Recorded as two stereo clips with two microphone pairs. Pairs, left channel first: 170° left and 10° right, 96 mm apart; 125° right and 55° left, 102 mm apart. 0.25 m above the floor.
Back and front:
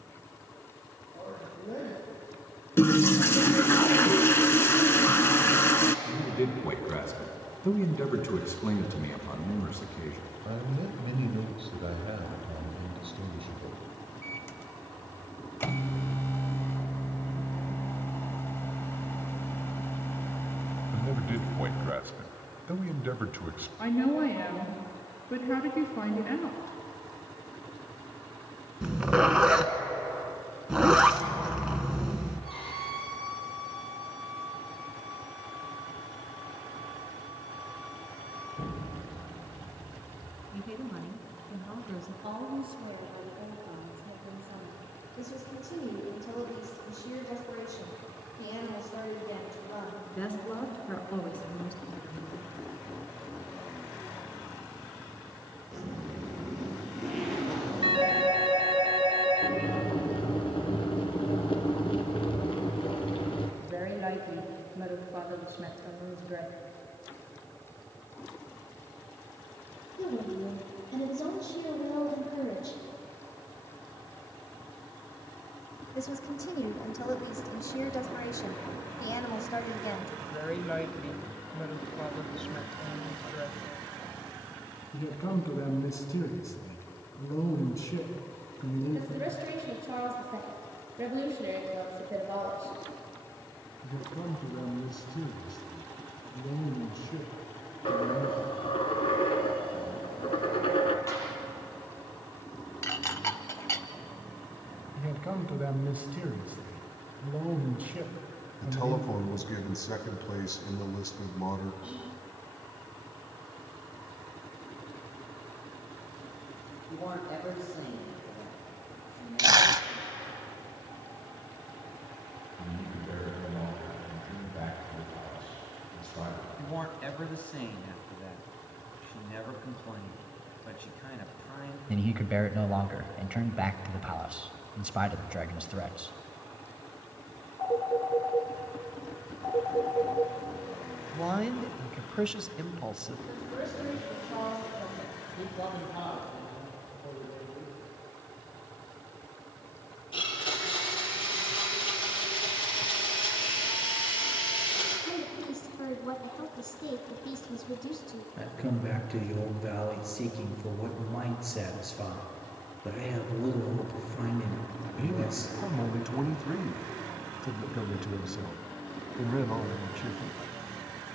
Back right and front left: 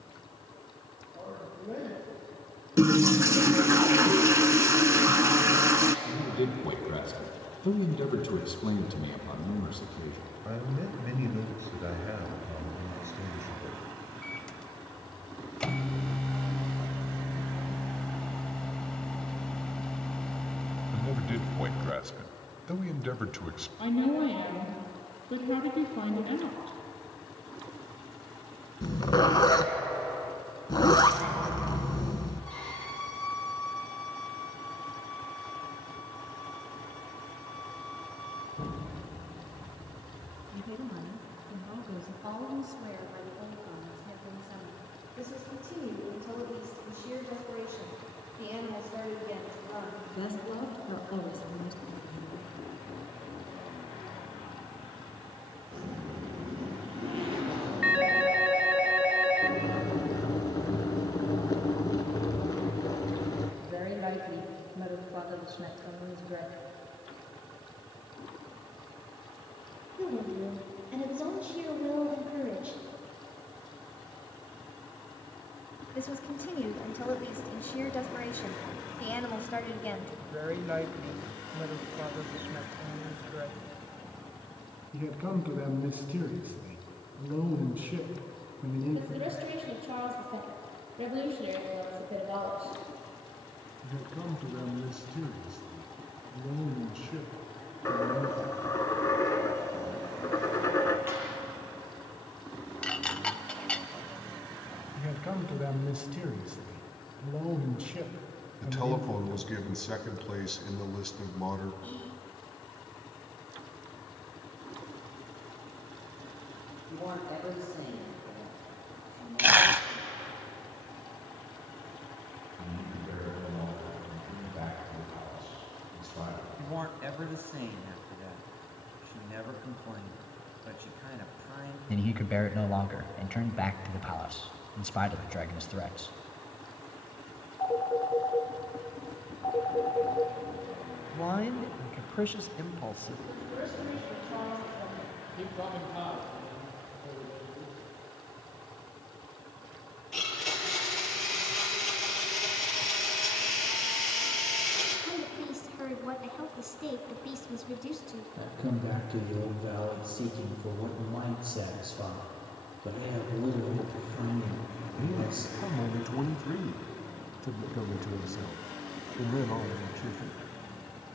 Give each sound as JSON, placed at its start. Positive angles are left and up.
{"t": 1.1, "sound": "a man speaking", "azimuth_deg": 125, "distance_m": 7.0}
{"t": 2.8, "sound": "a toilet flushing", "azimuth_deg": 110, "distance_m": 0.9}
{"t": 6.0, "sound": "a man speaking", "azimuth_deg": -130, "distance_m": 2.5}
{"t": 10.4, "sound": "a man speaking", "azimuth_deg": -5, "distance_m": 3.5}
{"t": 14.2, "sound": "a microwave", "azimuth_deg": 155, "distance_m": 0.8}
{"t": 20.9, "sound": "a man speaking", "azimuth_deg": -20, "distance_m": 0.9}
{"t": 23.8, "sound": "a woman speaking", "azimuth_deg": -130, "distance_m": 3.5}
{"t": 28.8, "sound": "a zipper", "azimuth_deg": -85, "distance_m": 1.4}
{"t": 32.4, "sound": "a violin", "azimuth_deg": 150, "distance_m": 6.5}
{"t": 38.6, "sound": "an explosion", "azimuth_deg": 135, "distance_m": 7.0}
{"t": 40.5, "sound": "a woman speaking", "azimuth_deg": 80, "distance_m": 2.5}
{"t": 42.2, "sound": "a woman speaking", "azimuth_deg": 5, "distance_m": 3.0}
{"t": 45.2, "sound": "a woman speaking", "azimuth_deg": 120, "distance_m": 7.0}
{"t": 50.1, "sound": "a woman speaking", "azimuth_deg": -115, "distance_m": 3.0}
{"t": 55.7, "sound": "a zipper", "azimuth_deg": 80, "distance_m": 6.5}
{"t": 57.8, "sound": "a phone ringing", "azimuth_deg": -20, "distance_m": 2.5}
{"t": 59.4, "sound": "boiling", "azimuth_deg": 180, "distance_m": 2.5}
{"t": 63.6, "sound": "a woman speaking", "azimuth_deg": 40, "distance_m": 2.0}
{"t": 70.0, "sound": "a woman speaking", "azimuth_deg": 130, "distance_m": 5.0}
{"t": 76.0, "sound": "a woman speaking", "azimuth_deg": 170, "distance_m": 1.2}
{"t": 80.2, "sound": "a woman speaking", "azimuth_deg": 95, "distance_m": 1.1}
{"t": 84.9, "sound": "a man speaking", "azimuth_deg": 125, "distance_m": 3.0}
{"t": 89.0, "sound": "a woman speaking", "azimuth_deg": 50, "distance_m": 4.0}
{"t": 93.8, "sound": "a man speaking", "azimuth_deg": 135, "distance_m": 3.5}
{"t": 97.8, "sound": "a dropped coin", "azimuth_deg": 175, "distance_m": 1.5}
{"t": 101.1, "sound": "a clap", "azimuth_deg": 115, "distance_m": 5.5}
{"t": 102.8, "sound": "dishes clattering", "azimuth_deg": 160, "distance_m": 0.8}
{"t": 105.0, "sound": "a man speaking", "azimuth_deg": 5, "distance_m": 1.6}
{"t": 108.6, "sound": "a man speaking", "azimuth_deg": 145, "distance_m": 1.9}
{"t": 111.8, "sound": "whispering", "azimuth_deg": -70, "distance_m": 1.4}
{"t": 116.9, "sound": "a man speaking", "azimuth_deg": 115, "distance_m": 7.0}
{"t": 119.4, "sound": "tearing paper", "azimuth_deg": -5, "distance_m": 0.7}
{"t": 122.6, "sound": "a man speaking", "azimuth_deg": 95, "distance_m": 8.0}
{"t": 126.6, "sound": "a man speaking", "azimuth_deg": 105, "distance_m": 1.5}
{"t": 131.9, "sound": "a man speaking", "azimuth_deg": -60, "distance_m": 1.0}
{"t": 137.6, "sound": "a phone ringing", "azimuth_deg": 170, "distance_m": 2.5}
{"t": 141.1, "sound": "a man speaking", "azimuth_deg": -75, "distance_m": 1.0}
{"t": 143.3, "sound": "a woman speaking", "azimuth_deg": 85, "distance_m": 9.5}
{"t": 145.4, "sound": "a man speaking", "azimuth_deg": 135, "distance_m": 8.0}
{"t": 150.1, "sound": "a blender", "azimuth_deg": 145, "distance_m": 5.5}
{"t": 155.1, "sound": "a woman speaking", "azimuth_deg": 135, "distance_m": 2.5}
{"t": 158.4, "sound": "a man speaking", "azimuth_deg": 80, "distance_m": 4.0}
{"t": 165.0, "sound": "a man speaking", "azimuth_deg": -85, "distance_m": 1.3}